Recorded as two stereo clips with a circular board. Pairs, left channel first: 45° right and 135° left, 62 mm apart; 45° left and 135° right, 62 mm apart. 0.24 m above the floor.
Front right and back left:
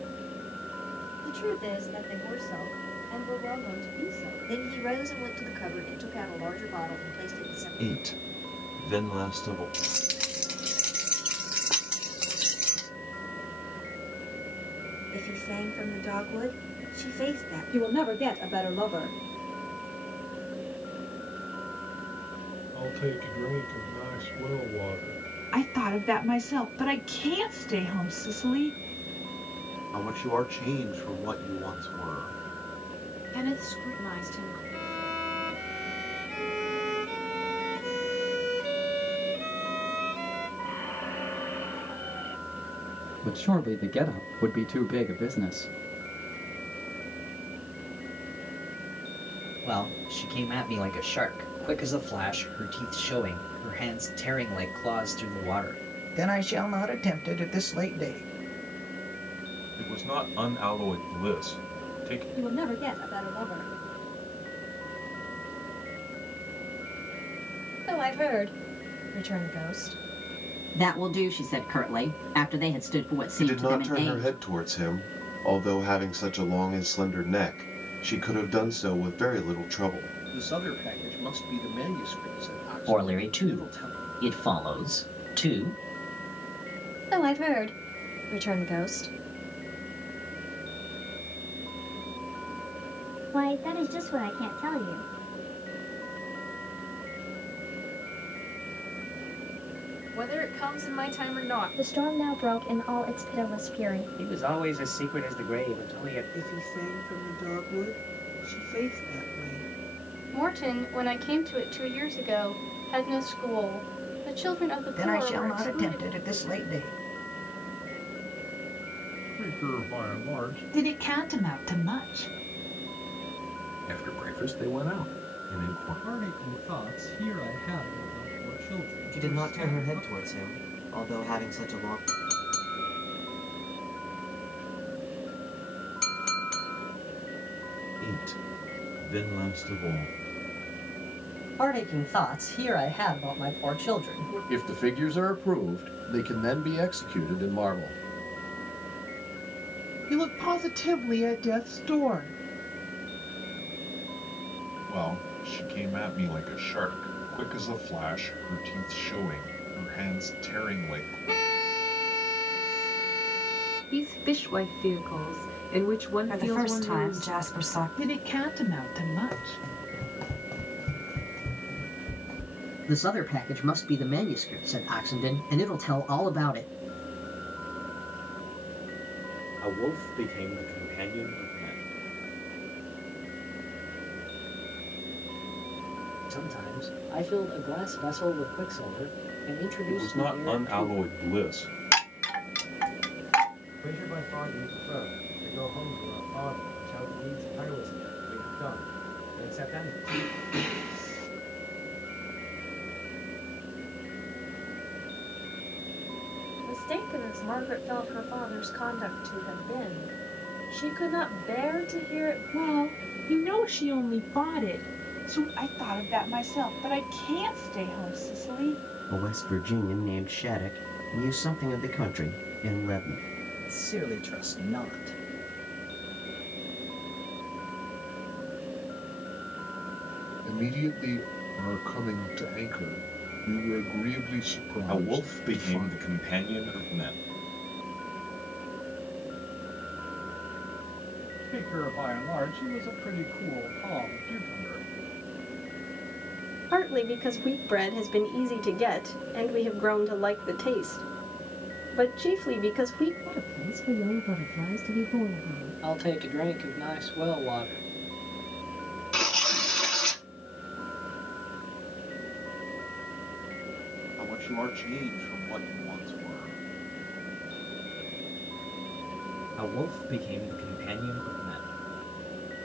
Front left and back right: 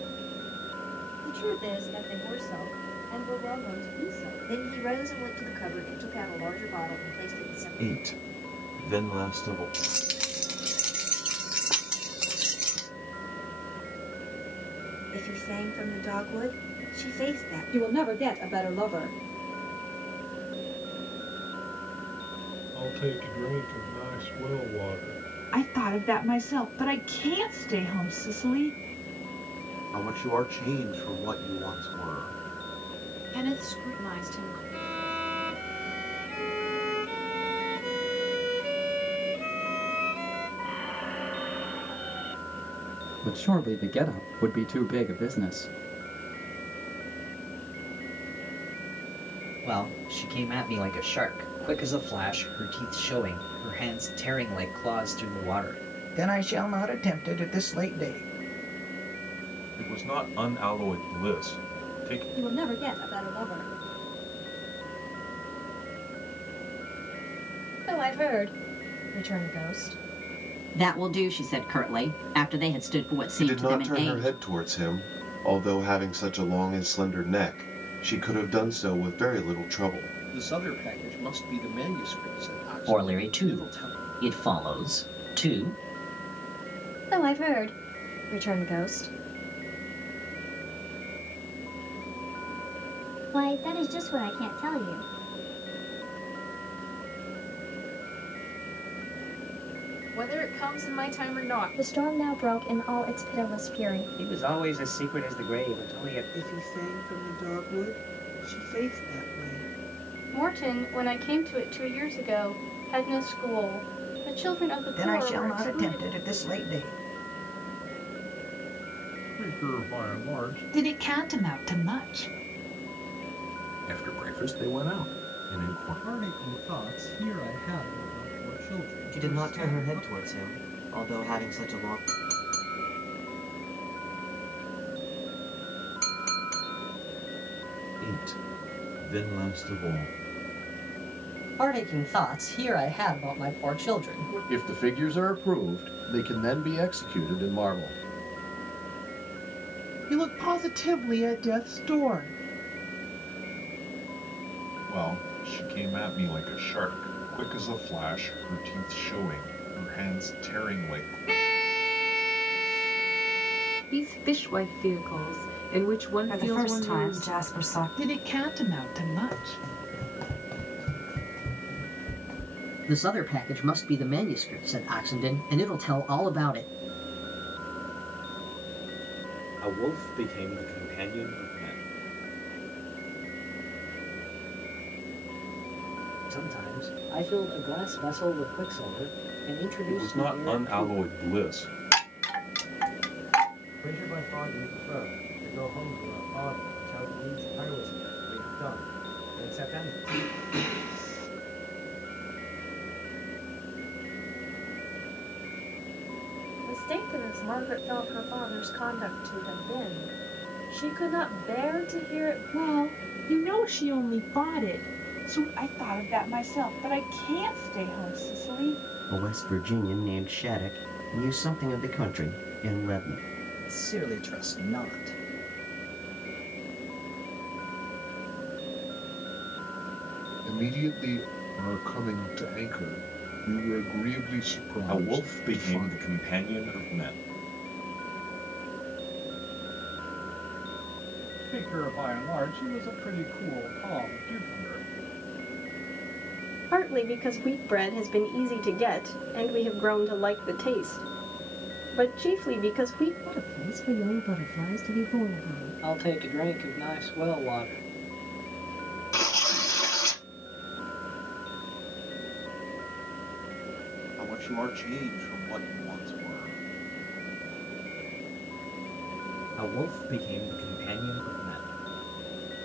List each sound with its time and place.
1.2 s a woman speaking: 115° right, 1.2 m; by 4.4 s 50° left, 1.3 m
4.5 s a woman speaking: 45° left, 1.5 m
7.8 s a man speaking: 125° right, 1.3 m
9.7 s keys jangling: straight behind, 0.7 m
15.1 s a woman speaking: 5° right, 1.5 m
17.7 s a woman speaking: 65° right, 1.3 m
22.7 s a man speaking: 80° right, 2.0 m
25.5 s a woman speaking: 50° left, 1.9 m
29.9 s a man speaking: 20° left, 1.5 m
33.3 s a woman speaking: 65° right, 1.8 m
34.7 s a violin: 150° right, 0.8 m
40.6 s a squeak: 25° right, 0.9 m
43.2 s a man speaking: 95° left, 1.0 m
49.6 s a man speaking: 115° right, 1.4 m
56.2 s a man speaking: 150° right, 0.9 m
59.8 s a man speaking: 75° left, 1.1 m
62.4 s a woman speaking: 10° right, 1.0 m
67.9 s a woman speaking: 165° right, 1.0 m
70.8 s a woman speaking: 40° right, 1.5 m
73.4 s a man speaking: 105° right, 1.0 m
80.3 s a man speaking: 55° right, 1.0 m
82.9 s a man speaking: 80° right, 1.0 m
87.1 s a woman speaking: 40° left, 1.1 m
93.3 s a woman speaking: 135° left, 1.1 m
100.1 s a woman speaking: 5° right, 1.6 m
101.8 s a woman speaking: 115° left, 1.0 m
104.2 s a man speaking: 85° left, 1.0 m
106.3 s a woman speaking: 40° right, 1.6 m
110.3 s a woman speaking: 65° left, 1.0 m
115.0 s a man speaking: 10° left, 2 m
119.4 s a man speaking: 10° left, 2 m
120.7 s a woman speaking: 50° right, 1.4 m
123.9 s a man speaking: 45° right, 1.7 m
126.0 s a man speaking: 155° right, 1.7 m
129.1 s a man speaking: 70° right, 1.7 m
132.1 s a clink: 30° left, 1.4 m
138.0 s a man speaking: 85° right, 2.0 m
141.6 s a man speaking: 45° right, 1.8 m
144.5 s a man speaking: 25° left, 1.0 m
150.1 s a woman speaking: 90° right, 1.0 m
154.9 s a man speaking: 30° left, 1.0 m
161.3 s a violin: 40° right, 0.7 m
163.9 s a woman speaking: straight ahead, 1.8 m
166.3 s a woman speaking: 50° left, 1.5 m
168.0 s a woman speaking: 40° right, 1.1 m
169.3 s running footsteps: 40° left, 0.8 m; by 172.6 s 80° right, 1.2 m
172.9 s a man speaking: 75° right, 1.9 m
179.6 s a man speaking: 60° right, 1.3 m
186.3 s a man speaking: 120° right, 1.2 m
189.9 s a man speaking: 15° right, 1.3 m
191.9 s a chime: straight ahead, 1.4 m
193.8 s a man speaking: 105° right, 1.5 m
200.1 s throat clearing: 15° left, 1.8 m
206.7 s a woman speaking: 100° right, 1.2 m
212.5 s a woman speaking: 5° left, 1.8 m
215.6 s a woman speaking: 150° right, 1.2 m
219.1 s a man speaking: 75° right, 2 m
223.6 s a man speaking: 100° left, 1.0 m
230.4 s a man speaking: 90° left, 1.0 m
234.9 s a man speaking: 25° left, 0.9 m
241.5 s a man speaking: 10° left, 1.1 m
246.7 s a woman speaking: 25° left, 1.3 m
253.2 s a woman speaking: 130° left, 1.1 m
255.8 s a man speaking: 60° left, 1.0 m
259.1 s tearing paper: 30° left, 0.9 m
264.2 s a man speaking: 45° right, 0.9 m
269.6 s a man speaking: 65° left, 1.3 m